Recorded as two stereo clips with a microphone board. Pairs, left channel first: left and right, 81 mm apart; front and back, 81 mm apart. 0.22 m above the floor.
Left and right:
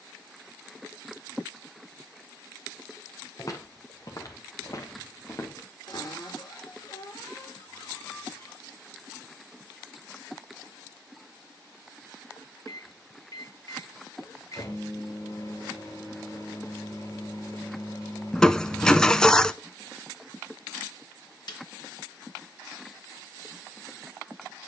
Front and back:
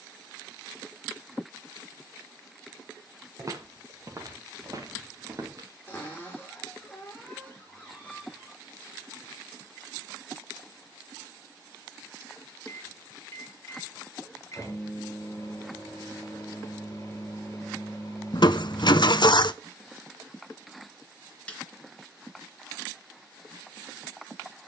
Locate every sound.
3.4 s footsteps: 135° left, 3 m
5.9 s a cupboard door: 70° left, 5 m
12.7 s a microwave: 55° left, 4 m
18.3 s crushing: 10° left, 0.5 m
21.5 s a snare drum: 75° left, 2.5 m